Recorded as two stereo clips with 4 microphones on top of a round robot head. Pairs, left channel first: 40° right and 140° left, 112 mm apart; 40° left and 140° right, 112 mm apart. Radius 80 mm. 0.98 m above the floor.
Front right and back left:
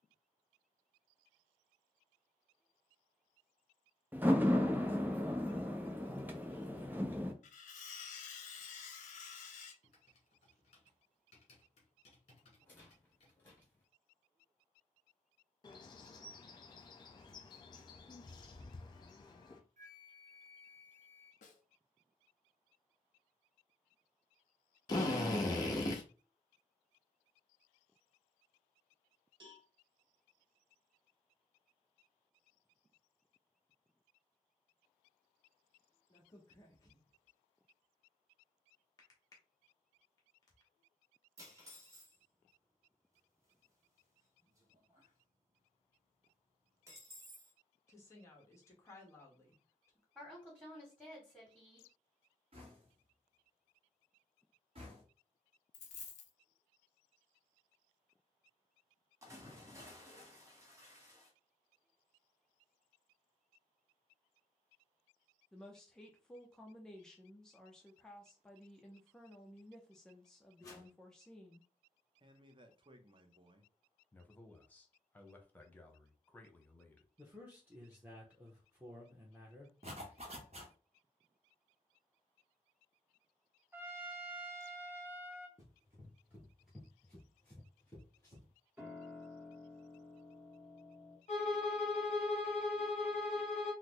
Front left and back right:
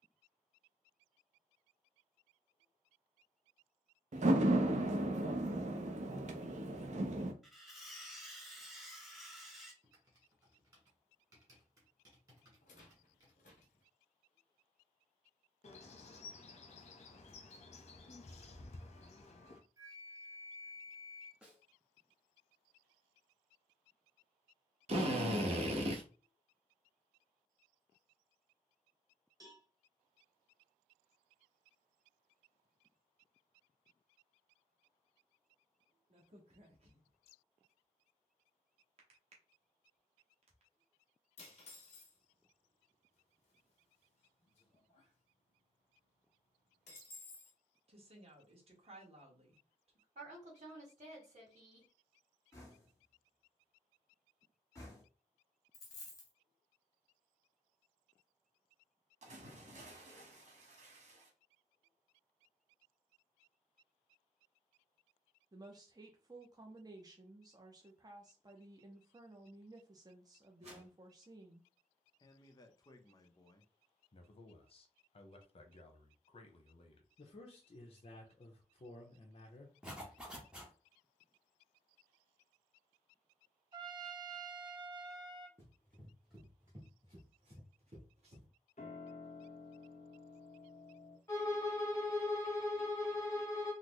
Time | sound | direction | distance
4.1 | a door slam | 145° right | 0.5 m
7.4 | cutlery clinking | 50° right | 0.7 m
9.8 | typing on a keyboard | 75° right | 1.5 m
12.6 | a rattle | 35° left | 0.9 m
15.6 | a bird | 15° left | 0.7 m
19.8 | a flute | 155° left | 0.8 m
21.4 | a snare drum | 55° right | 0.8 m
24.9 | a drill | 100° right | 0.7 m
29.4 | a cowbell | 175° left | 1.2 m
36.1 | a crack | 100° right | 0.8 m
41.4 | cutlery clinking | 75° left | 1.2 m
47.9 | a woman speaking | 105° right | 1.3 m
50.1 | a woman speaking | 125° right | 1.9 m
52.5 | knocking | 105° left | 1.2 m
55.7 | a dropped coin | 20° right | 0.7 m
59.2 | a splash | 155° right | 1.3 m
65.5 | a woman speaking | 120° right | 0.6 m
70.6 | a whoosh | 100° right | 1.9 m
72.2 | a man speaking | 95° left | 0.7 m
74.1 | a man speaking | 30° left | 0.9 m
77.2 | a man speaking | 65° left | 0.8 m
79.8 | a zipper | 140° left | 0.6 m
83.7 | a trumpet | 155° right | 0.7 m
85.6 | running footsteps | 95° left | 1.0 m
88.8 | a piano | 70° left | 0.7 m
91.3 | a violin | 15° right | 0.7 m